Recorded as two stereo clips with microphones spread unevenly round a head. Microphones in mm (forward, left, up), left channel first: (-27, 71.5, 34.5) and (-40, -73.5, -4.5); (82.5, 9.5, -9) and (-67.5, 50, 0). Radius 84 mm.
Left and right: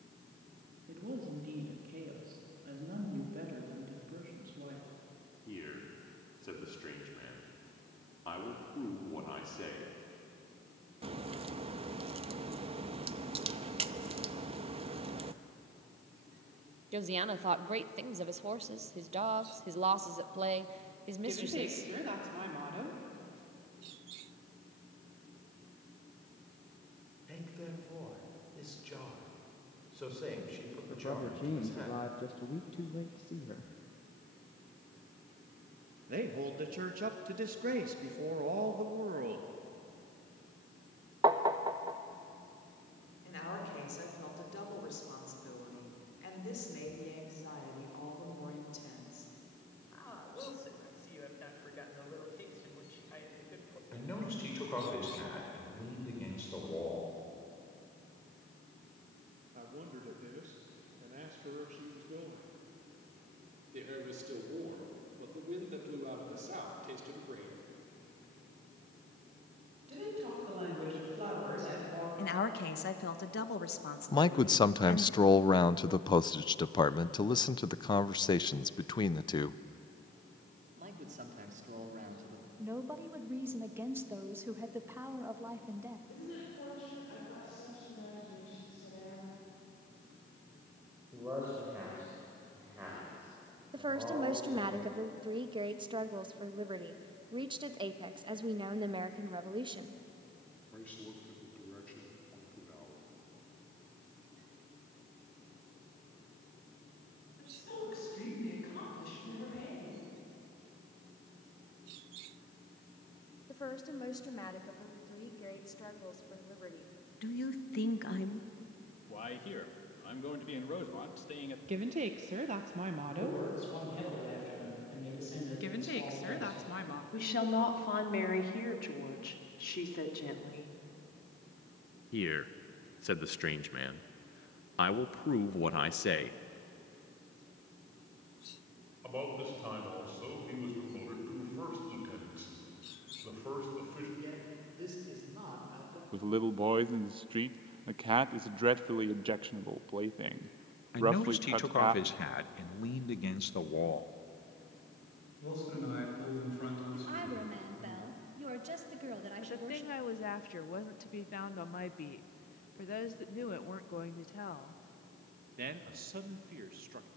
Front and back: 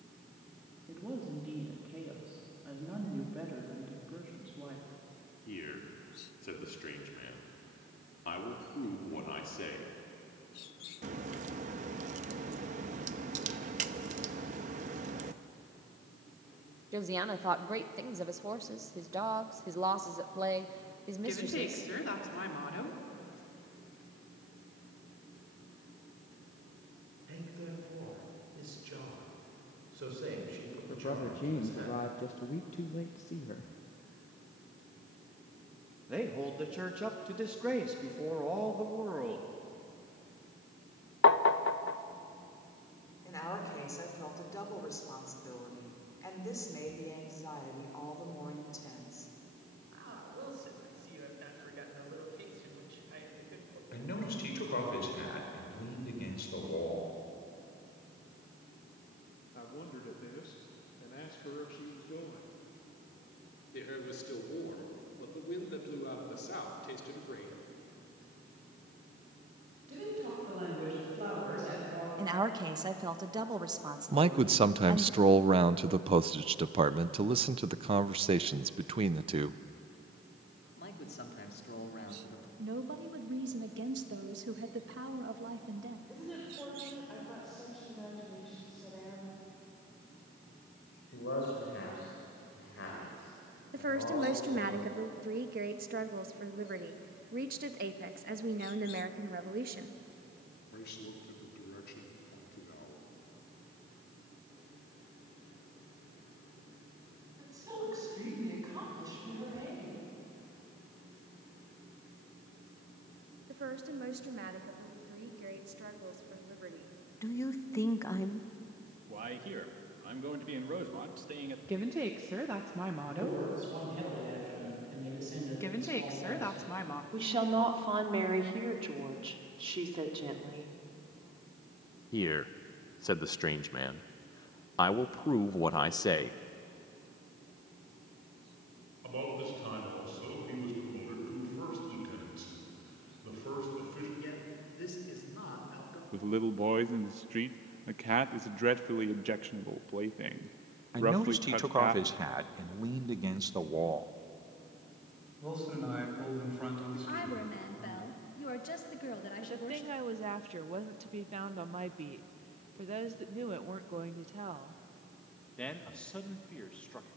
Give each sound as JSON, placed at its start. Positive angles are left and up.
{"t": 0.9, "sound": "a woman speaking", "azimuth_deg": -115, "distance_m": 2.5}
{"t": 5.5, "sound": "a man speaking", "azimuth_deg": 15, "distance_m": 2.5}
{"t": 11.0, "sound": "a crack", "azimuth_deg": -155, "distance_m": 0.7}
{"t": 16.9, "sound": "a woman speaking", "azimuth_deg": -120, "distance_m": 0.8}
{"t": 21.2, "sound": "a woman speaking", "azimuth_deg": -35, "distance_m": 3.0}
{"t": 27.3, "sound": "a man speaking", "azimuth_deg": 170, "distance_m": 5.0}
{"t": 30.9, "sound": "a man speaking", "azimuth_deg": 20, "distance_m": 1.0}
{"t": 36.1, "sound": "a man speaking", "azimuth_deg": -110, "distance_m": 1.4}
{"t": 41.2, "sound": "tapping", "azimuth_deg": -30, "distance_m": 0.8}
{"t": 43.2, "sound": "a woman speaking", "azimuth_deg": 55, "distance_m": 4.5}
{"t": 49.9, "sound": "a man speaking", "azimuth_deg": 155, "distance_m": 5.0}
{"t": 53.9, "sound": "a man speaking", "azimuth_deg": 5, "distance_m": 5.0}
{"t": 59.5, "sound": "a man speaking", "azimuth_deg": -60, "distance_m": 1.6}
{"t": 63.7, "sound": "a man speaking", "azimuth_deg": -50, "distance_m": 3.5}
{"t": 69.9, "sound": "a woman speaking", "azimuth_deg": -145, "distance_m": 6.5}
{"t": 72.2, "sound": "a woman speaking", "azimuth_deg": 100, "distance_m": 1.4}
{"t": 74.1, "sound": "a man speaking", "azimuth_deg": 145, "distance_m": 0.6}
{"t": 80.8, "sound": "a man speaking", "azimuth_deg": -50, "distance_m": 2.5}
{"t": 82.6, "sound": "a woman speaking", "azimuth_deg": -165, "distance_m": 1.7}
{"t": 86.1, "sound": "a woman speaking", "azimuth_deg": 75, "distance_m": 5.5}
{"t": 91.1, "sound": "a man speaking", "azimuth_deg": -15, "distance_m": 4.5}
{"t": 93.7, "sound": "a woman speaking", "azimuth_deg": -150, "distance_m": 1.4}
{"t": 100.7, "sound": "a man speaking", "azimuth_deg": 0, "distance_m": 3.5}
{"t": 107.4, "sound": "a woman speaking", "azimuth_deg": 100, "distance_m": 10.0}
{"t": 113.5, "sound": "a woman speaking", "azimuth_deg": 150, "distance_m": 1.9}
{"t": 117.2, "sound": "a woman speaking", "azimuth_deg": 55, "distance_m": 1.3}
{"t": 119.1, "sound": "a man speaking", "azimuth_deg": 130, "distance_m": 1.9}
{"t": 121.7, "sound": "a woman speaking", "azimuth_deg": -120, "distance_m": 0.9}
{"t": 123.0, "sound": "a man speaking", "azimuth_deg": 125, "distance_m": 10.0}
{"t": 125.6, "sound": "a woman speaking", "azimuth_deg": 55, "distance_m": 1.8}
{"t": 127.1, "sound": "a woman speaking", "azimuth_deg": 105, "distance_m": 2.5}
{"t": 132.1, "sound": "a man speaking", "azimuth_deg": 50, "distance_m": 0.6}
{"t": 139.0, "sound": "a man speaking", "azimuth_deg": -175, "distance_m": 6.5}
{"t": 144.2, "sound": "a man speaking", "azimuth_deg": -30, "distance_m": 4.5}
{"t": 146.1, "sound": "a man speaking", "azimuth_deg": -140, "distance_m": 0.5}
{"t": 150.9, "sound": "a man speaking", "azimuth_deg": 95, "distance_m": 0.9}
{"t": 155.4, "sound": "a man speaking", "azimuth_deg": 80, "distance_m": 6.5}
{"t": 156.9, "sound": "a woman speaking", "azimuth_deg": -60, "distance_m": 1.7}
{"t": 159.4, "sound": "a woman speaking", "azimuth_deg": 115, "distance_m": 0.8}
{"t": 165.6, "sound": "a man speaking", "azimuth_deg": -100, "distance_m": 1.2}